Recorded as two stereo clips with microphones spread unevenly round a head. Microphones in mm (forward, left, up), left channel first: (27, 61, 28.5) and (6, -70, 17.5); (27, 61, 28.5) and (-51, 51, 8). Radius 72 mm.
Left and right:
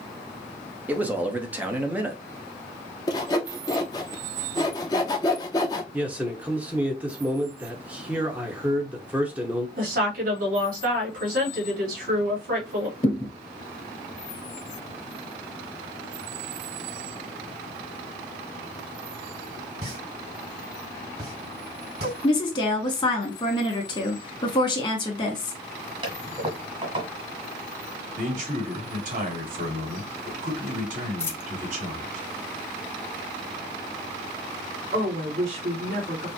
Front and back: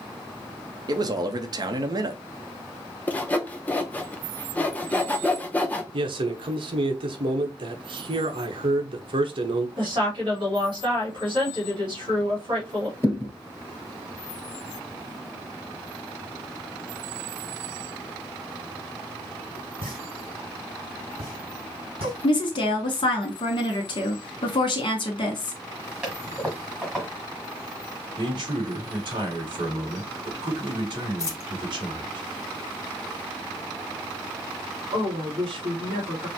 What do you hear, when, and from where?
0.9 s a man speaking: 175° right, 0.8 m
3.1 s sawing: 40° left, 0.6 m
5.9 s a man speaking: straight behind, 1.0 m
9.8 s a woman speaking: 130° right, 2.5 m
13.0 s a thud: 45° left, 1.9 m
19.8 s a pop: 145° right, 3 m
22.2 s a woman speaking: 25° left, 1.4 m
26.0 s a toilet flushing: 70° right, 1.3 m
28.2 s a man speaking: 135° right, 2.5 m
31.2 s a dropped coin: 15° left, 0.9 m
34.9 s a woman speaking: 145° right, 1.9 m